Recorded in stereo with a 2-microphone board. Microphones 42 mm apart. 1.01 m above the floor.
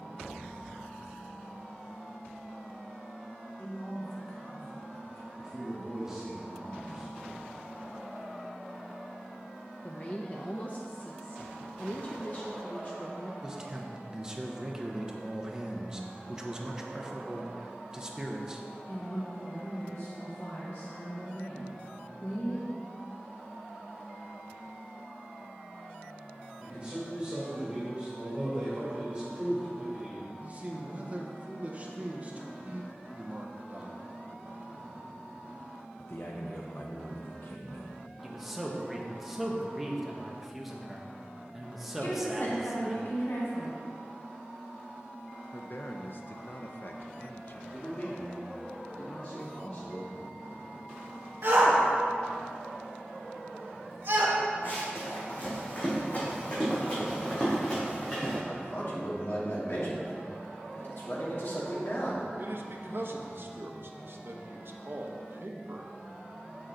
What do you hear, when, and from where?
3.6 s a man speaking: 60° left (ahead or behind), 2.5 m
5.4 s a man speaking: 15° right (ahead or behind), 1.4 m
9.8 s a woman speaking: 40° left (ahead or behind), 0.5 m
13.4 s a man speaking: 15° right (ahead or behind), 0.7 m
18.9 s a woman speaking: 60° left (ahead or behind), 1.5 m
26.6 s a man speaking: 30° right (ahead or behind), 3 m
30.4 s a man speaking: 35° right (ahead or behind), 0.9 m
36.0 s a man speaking: 65° left (ahead or behind), 0.6 m
38.2 s a man speaking: 5° right (ahead or behind), 1.0 m
42.0 s a woman speaking: 70° left (ahead or behind), 3 m
45.5 s a man speaking: 55° left (ahead or behind), 0.5 m
47.7 s a man speaking: 60° left (ahead or behind), 1.9 m
51.4 s a shout: 65° right (ahead or behind), 1.8 m
54.6 s running footsteps: 55° left (ahead or behind), 3 m; by 58.4 s 20° left (ahead or behind), 4 m
58.5 s a man speaking: 60° left (ahead or behind), 1.8 m
62.4 s a man speaking: 60° right (ahead or behind), 0.8 m